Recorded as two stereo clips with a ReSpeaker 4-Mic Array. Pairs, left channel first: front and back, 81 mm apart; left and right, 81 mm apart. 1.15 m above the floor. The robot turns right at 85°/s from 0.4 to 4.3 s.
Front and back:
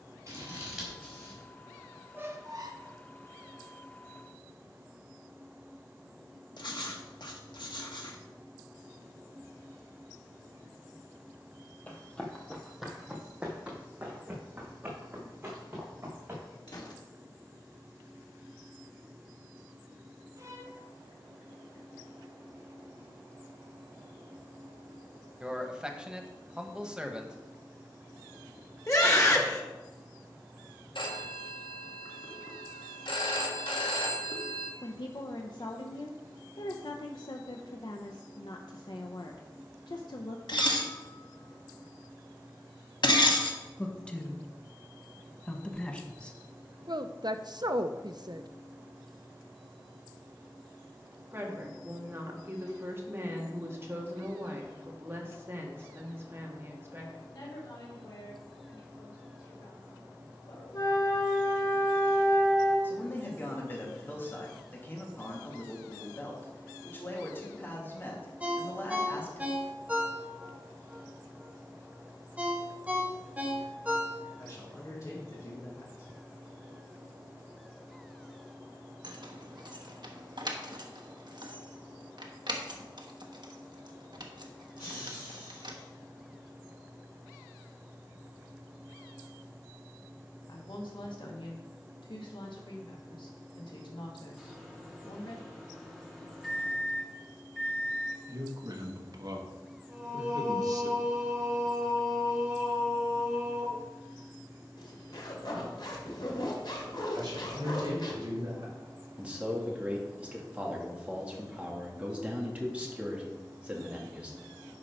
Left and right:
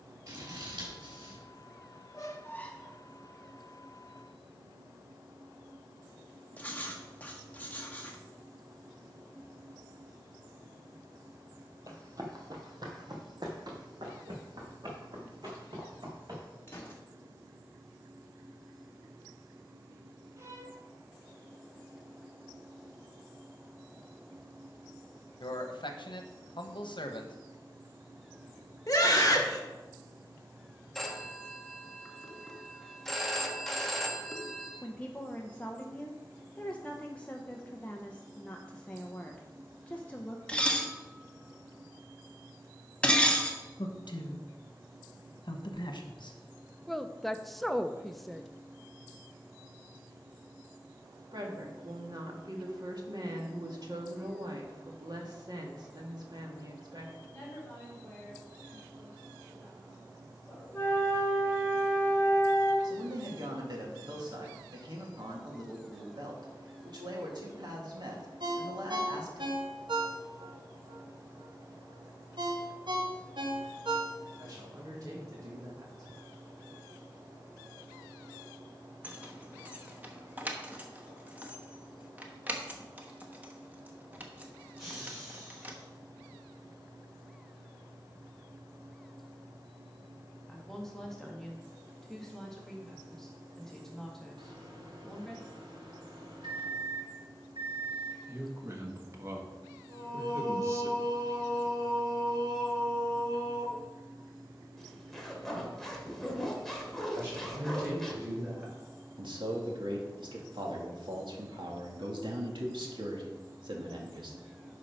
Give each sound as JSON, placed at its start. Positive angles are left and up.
{"t": 0.3, "sound": "scissors", "azimuth_deg": -125, "distance_m": 4.0}
{"t": 2.1, "sound": "a squeak", "azimuth_deg": 120, "distance_m": 0.8}
{"t": 6.6, "sound": "writing", "azimuth_deg": 20, "distance_m": 1.3}
{"t": 11.9, "sound": "running footsteps", "azimuth_deg": -60, "distance_m": 1.7}
{"t": 16.7, "sound": "a gunshot", "azimuth_deg": 30, "distance_m": 2.0}
{"t": 20.4, "sound": "a violin", "azimuth_deg": -135, "distance_m": 1.6}
{"t": 25.4, "sound": "a man speaking", "azimuth_deg": 100, "distance_m": 1.0}
{"t": 28.9, "sound": "a scream", "azimuth_deg": 45, "distance_m": 1.7}
{"t": 30.9, "sound": "a phone ringing", "azimuth_deg": 5, "distance_m": 1.2}
{"t": 34.8, "sound": "a woman speaking", "azimuth_deg": 20, "distance_m": 0.7}
{"t": 40.5, "sound": "dishes clattering", "azimuth_deg": 15, "distance_m": 0.9}
{"t": 43.8, "sound": "a man speaking", "azimuth_deg": 75, "distance_m": 1.3}
{"t": 46.9, "sound": "a woman speaking", "azimuth_deg": 180, "distance_m": 0.6}
{"t": 51.3, "sound": "a woman speaking", "azimuth_deg": -120, "distance_m": 1.8}
{"t": 57.3, "sound": "a woman speaking", "azimuth_deg": 20, "distance_m": 4.0}
{"t": 60.7, "sound": "a flute", "azimuth_deg": 25, "distance_m": 3.0}
{"t": 62.8, "sound": "a man speaking", "azimuth_deg": -60, "distance_m": 2.0}
{"t": 68.4, "sound": "a ringtone", "azimuth_deg": -105, "distance_m": 1.1}
{"t": 74.4, "sound": "a man speaking", "azimuth_deg": -45, "distance_m": 1.8}
{"t": 79.0, "sound": "keys jangling", "azimuth_deg": -160, "distance_m": 1.0}
{"t": 84.8, "sound": "laughter", "azimuth_deg": -5, "distance_m": 2.0}
{"t": 90.5, "sound": "a woman speaking", "azimuth_deg": 5, "distance_m": 1.6}
{"t": 94.4, "sound": "a microwave", "azimuth_deg": -90, "distance_m": 2.5}
{"t": 98.3, "sound": "a man speaking", "azimuth_deg": -145, "distance_m": 1.4}
{"t": 99.9, "sound": "singing", "azimuth_deg": -105, "distance_m": 3.5}
{"t": 104.8, "sound": "a zipper", "azimuth_deg": 5, "distance_m": 1.8}
{"t": 107.1, "sound": "a man speaking", "azimuth_deg": -145, "distance_m": 4.5}
{"t": 109.2, "sound": "a man speaking", "azimuth_deg": -105, "distance_m": 1.9}